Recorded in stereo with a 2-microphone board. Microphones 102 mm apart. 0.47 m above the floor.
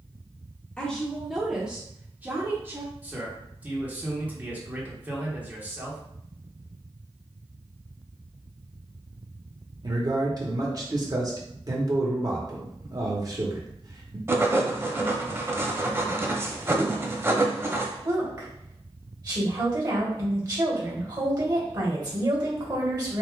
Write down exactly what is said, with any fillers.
As you will notice, Johnny Ch- Sir, do you assume me to be as great a villain as yourself? In regard to the much discussed tempo rubato of sugar. Look, she held it out and the children, holding it by its yielding corners,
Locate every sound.
0.8 s a woman speaking: 10° left (ahead or behind), 0.8 m; by 2.9 s 25° right (ahead or behind), 1.1 m
3.0 s a man speaking: 15° right (ahead or behind), 1.2 m
9.8 s a man speaking: 40° right (ahead or behind), 1.2 m
14.3 s writing: 25° right (ahead or behind), 0.7 m
18.1 s a woman speaking: 40° right (ahead or behind), 1.8 m